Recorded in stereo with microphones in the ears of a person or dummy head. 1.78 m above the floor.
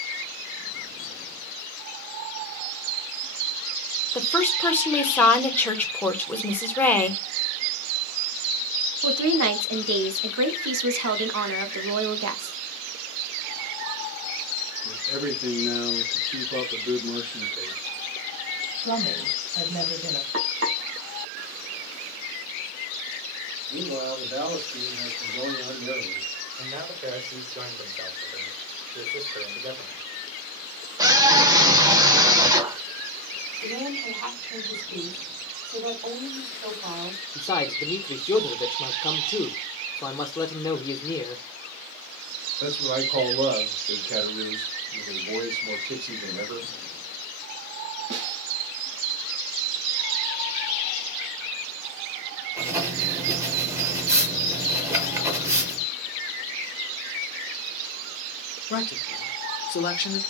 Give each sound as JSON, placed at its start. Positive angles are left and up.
{"t": 4.2, "sound": "a woman speaking", "side_deg": 10, "distance_m": 0.7}
{"t": 9.0, "sound": "a woman speaking", "side_deg": -75, "distance_m": 0.7}
{"t": 14.8, "sound": "a man speaking", "side_deg": -70, "distance_m": 1.7}
{"t": 18.8, "sound": "a woman speaking", "side_deg": -45, "distance_m": 1.0}
{"t": 20.3, "sound": "frying", "side_deg": -70, "distance_m": 1.3}
{"t": 23.7, "sound": "a man speaking", "side_deg": -55, "distance_m": 2.0}
{"t": 26.6, "sound": "a man speaking", "side_deg": -45, "distance_m": 1.2}
{"t": 31.0, "sound": "a scream", "side_deg": -20, "distance_m": 0.7}
{"t": 33.6, "sound": "a woman speaking", "side_deg": -55, "distance_m": 2.5}
{"t": 37.4, "sound": "a man speaking", "side_deg": 20, "distance_m": 0.6}
{"t": 42.6, "sound": "a man speaking", "side_deg": -65, "distance_m": 1.5}
{"t": 48.1, "sound": "a snare drum", "side_deg": -70, "distance_m": 1.1}
{"t": 52.6, "sound": "writing", "side_deg": -20, "distance_m": 0.7}
{"t": 58.7, "sound": "a man speaking", "side_deg": 55, "distance_m": 0.7}